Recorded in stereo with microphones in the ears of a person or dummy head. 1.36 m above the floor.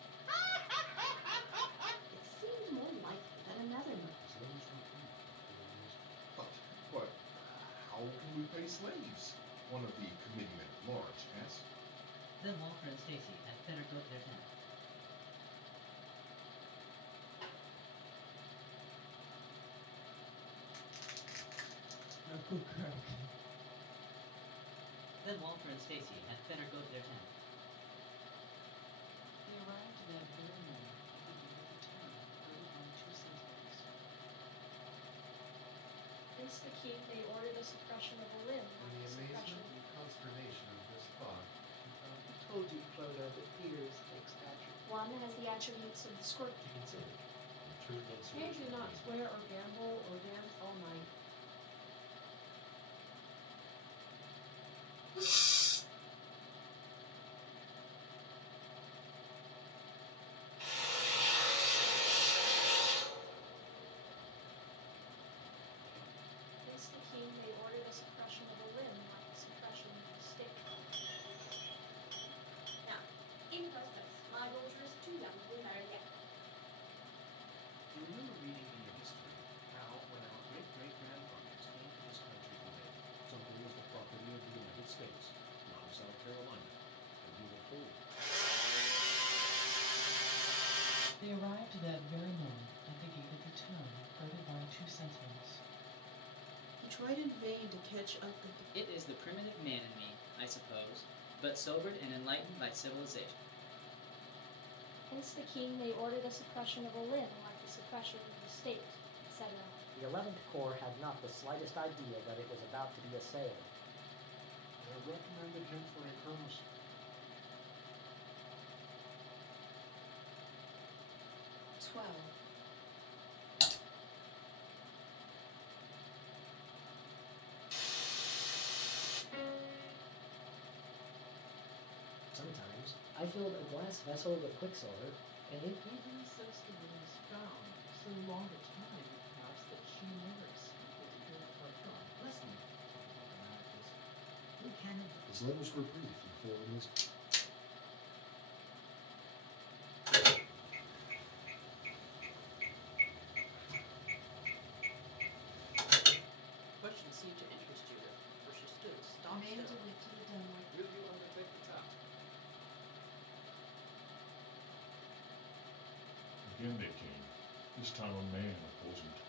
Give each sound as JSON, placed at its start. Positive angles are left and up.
{"t": 0.3, "sound": "laughter", "side_deg": 20, "distance_m": 0.7}
{"t": 2.1, "sound": "a woman speaking", "side_deg": -70, "distance_m": 0.5}
{"t": 4.2, "sound": "a man speaking", "side_deg": -5, "distance_m": 1.3}
{"t": 6.4, "sound": "a man speaking", "side_deg": -25, "distance_m": 0.7}
{"t": 12.4, "sound": "a man speaking", "side_deg": 25, "distance_m": 1.0}
{"t": 17.4, "sound": "a snare drum", "side_deg": -5, "distance_m": 1.2}
{"t": 20.7, "sound": "crushing", "side_deg": 45, "distance_m": 0.6}
{"t": 22.3, "sound": "a crack", "side_deg": 10, "distance_m": 1.7}
{"t": 25.2, "sound": "a man speaking", "side_deg": -35, "distance_m": 0.7}
{"t": 29.5, "sound": "a woman speaking", "side_deg": 60, "distance_m": 0.6}
{"t": 36.4, "sound": "a woman speaking", "side_deg": 45, "distance_m": 0.9}
{"t": 38.8, "sound": "a man speaking", "side_deg": 10, "distance_m": 1.4}
{"t": 42.3, "sound": "a woman speaking", "side_deg": -5, "distance_m": 1.0}
{"t": 44.9, "sound": "a woman speaking", "side_deg": -20, "distance_m": 1.3}
{"t": 46.6, "sound": "a man speaking", "side_deg": 0, "distance_m": 1.5}
{"t": 48.3, "sound": "a woman speaking", "side_deg": 5, "distance_m": 1.0}
{"t": 55.1, "sound": "breathing", "side_deg": 65, "distance_m": 0.9}
{"t": 60.6, "sound": "a drill", "side_deg": 0, "distance_m": 1.2}
{"t": 66.7, "sound": "a woman speaking", "side_deg": -75, "distance_m": 0.7}
{"t": 70.6, "sound": "a clink", "side_deg": -25, "distance_m": 1.2}
{"t": 72.8, "sound": "a woman speaking", "side_deg": -35, "distance_m": 1.0}
{"t": 77.9, "sound": "a man speaking", "side_deg": 5, "distance_m": 1.0}
{"t": 83.3, "sound": "a man speaking", "side_deg": 30, "distance_m": 0.5}
{"t": 88.1, "sound": "a blender", "side_deg": -15, "distance_m": 1.0}
{"t": 91.2, "sound": "a woman speaking", "side_deg": 35, "distance_m": 0.9}
{"t": 96.8, "sound": "a woman speaking", "side_deg": -65, "distance_m": 0.7}
{"t": 98.7, "sound": "a man speaking", "side_deg": 45, "distance_m": 0.6}
{"t": 105.1, "sound": "a woman speaking", "side_deg": 30, "distance_m": 0.8}
{"t": 110.0, "sound": "a man speaking", "side_deg": -15, "distance_m": 0.5}
{"t": 114.8, "sound": "a man speaking", "side_deg": 0, "distance_m": 0.9}
{"t": 121.8, "sound": "a woman speaking", "side_deg": -20, "distance_m": 1.2}
{"t": 123.6, "sound": "typing on a keyboard", "side_deg": 30, "distance_m": 1.0}
{"t": 127.7, "sound": "a hiss", "side_deg": 60, "distance_m": 0.9}
{"t": 129.3, "sound": "a piano", "side_deg": -10, "distance_m": 1.4}
{"t": 132.3, "sound": "a man speaking", "side_deg": 10, "distance_m": 0.6}
{"t": 135.8, "sound": "a woman speaking", "side_deg": 25, "distance_m": 1.1}
{"t": 141.8, "sound": "a man speaking", "side_deg": 15, "distance_m": 1.2}
{"t": 145.3, "sound": "a man speaking", "side_deg": 75, "distance_m": 1.0}
{"t": 147.0, "sound": "a camera shutter", "side_deg": 70, "distance_m": 0.7}
{"t": 150.1, "sound": "an alarm", "side_deg": -15, "distance_m": 1.5}
{"t": 156.7, "sound": "a woman speaking", "side_deg": -70, "distance_m": 0.6}
{"t": 159.3, "sound": "a woman speaking", "side_deg": -10, "distance_m": 1.6}
{"t": 160.7, "sound": "a man speaking", "side_deg": -55, "distance_m": 0.7}
{"t": 166.4, "sound": "a man speaking", "side_deg": 10, "distance_m": 1.3}